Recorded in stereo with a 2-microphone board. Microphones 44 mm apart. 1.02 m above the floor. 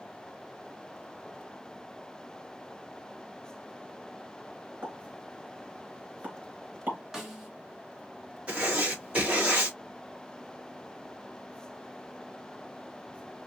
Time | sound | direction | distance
4.8 | a pop | 45° right (ahead or behind) | 3 m
7.1 | a snare drum | 10° right (ahead or behind) | 1.6 m
8.5 | writing | 35° right (ahead or behind) | 3 m